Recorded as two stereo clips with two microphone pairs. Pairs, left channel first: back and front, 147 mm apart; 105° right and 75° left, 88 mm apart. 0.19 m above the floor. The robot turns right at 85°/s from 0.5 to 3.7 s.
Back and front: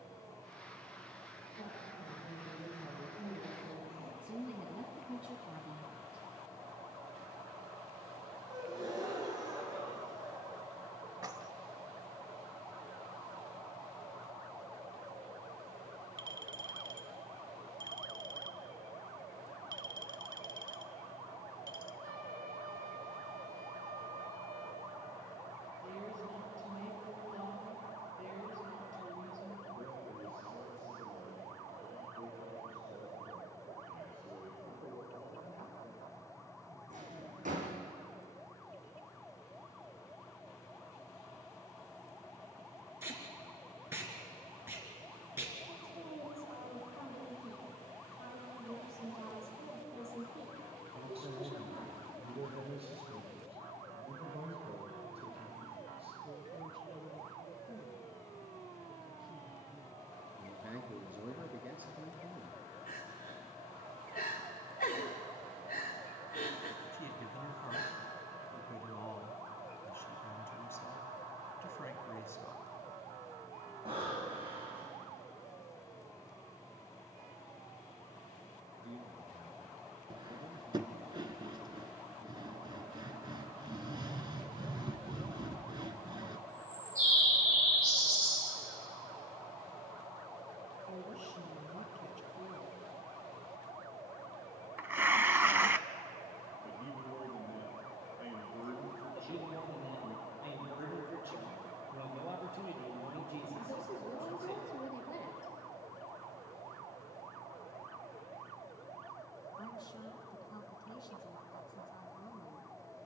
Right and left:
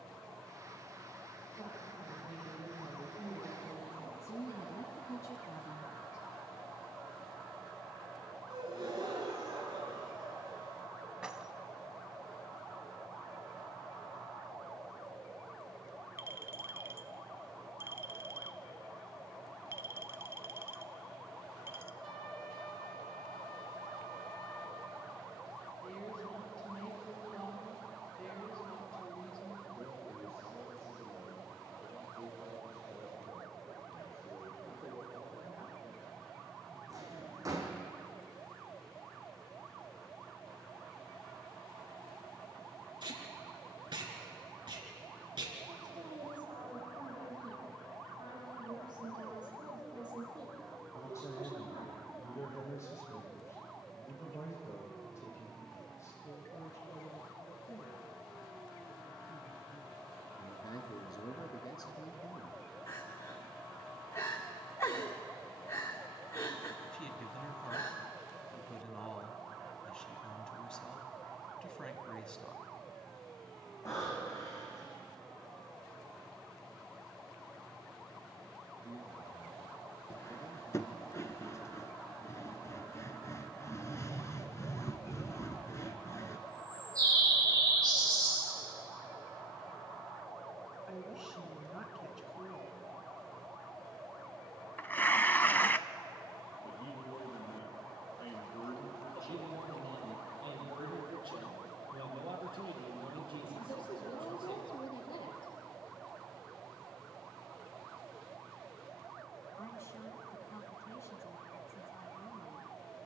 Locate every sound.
1.6 s a woman speaking: 175° left, 7 m; by 4.1 s 5° right, 7 m
4.2 s a woman speaking: 80° right, 1.5 m
8.5 s a gasp: 60° left, 3.5 m
11.2 s keys jangling: straight ahead, 0.8 m
16.2 s a clink: 30° left, 0.7 m
22.0 s a trumpet: 20° right, 5.5 m
25.8 s a woman speaking: 25° right, 4.5 m
29.7 s a man speaking: 15° left, 5 m
34.6 s a man speaking: 15° left, 4 m
36.9 s a drawer: 25° left, 3 m
43.0 s tape being pulled: 70° left, 3 m
45.7 s a woman speaking: 40° left, 6.5 m
51.0 s a man speaking: 50° right, 6 m
56.2 s a woman speaking: 55° right, 3.5 m
60.4 s a man speaking: 80° right, 2 m
62.9 s crying: 160° right, 3 m
66.9 s a man speaking: 160° right, 1.6 m
73.8 s breathing: 55° right, 9 m
78.8 s a man speaking: 25° left, 2 m
80.1 s cutlery clinking: 60° right, 1.2 m
86.5 s a bird: 25° left, 8.5 m
90.9 s a woman speaking: 10° right, 2 m
94.8 s tearing paper: 65° right, 0.5 m
96.6 s a man speaking: 70° right, 3 m
99.2 s a man speaking: 70° left, 4.5 m
103.5 s a woman speaking: 110° right, 4 m
109.6 s a woman speaking: 140° right, 1.5 m